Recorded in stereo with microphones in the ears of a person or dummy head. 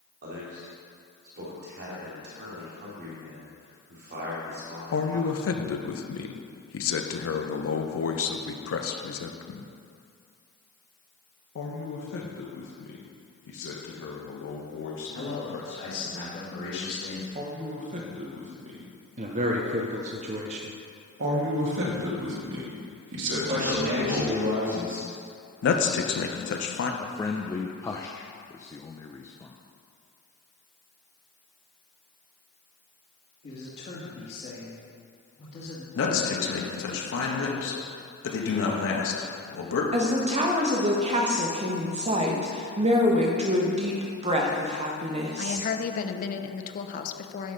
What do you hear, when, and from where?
0.2 s a man speaking: 55° right (ahead or behind), 3 m
4.9 s a man speaking: 70° left (ahead or behind), 0.9 m
11.6 s a man speaking: 65° left (ahead or behind), 1.2 m
15.1 s a man speaking: 70° left (ahead or behind), 2.5 m
17.4 s a man speaking: 35° right (ahead or behind), 1.4 m
19.2 s a man speaking: 40° right (ahead or behind), 0.9 m
21.2 s a man speaking: 70° right (ahead or behind), 2.5 m
23.3 s a man speaking: 45° right (ahead or behind), 3 m
25.6 s a man speaking: 55° left (ahead or behind), 0.9 m
27.0 s a man speaking: 20° left (ahead or behind), 0.6 m
33.4 s a man speaking: 35° left (ahead or behind), 1.9 m
36.0 s a man speaking: 70° left (ahead or behind), 1.9 m
39.9 s a woman speaking: 30° right (ahead or behind), 1.2 m
45.4 s a woman speaking: 45° left (ahead or behind), 0.8 m